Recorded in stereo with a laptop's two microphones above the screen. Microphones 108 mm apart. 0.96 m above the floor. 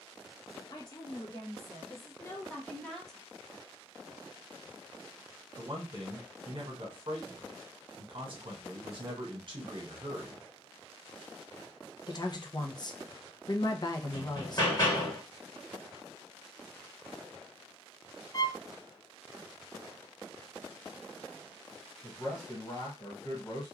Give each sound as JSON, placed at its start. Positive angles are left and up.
{"t": 0.7, "sound": "a woman speaking", "side_deg": 45, "distance_m": 1.4}
{"t": 5.6, "sound": "a man speaking", "side_deg": -50, "distance_m": 1.0}
{"t": 12.1, "sound": "a woman speaking", "side_deg": 40, "distance_m": 0.5}
{"t": 14.1, "sound": "hammering", "side_deg": 35, "distance_m": 1.4}
{"t": 18.3, "sound": "a violin", "side_deg": 40, "distance_m": 0.5}
{"t": 22.0, "sound": "a man speaking", "side_deg": 40, "distance_m": 1.4}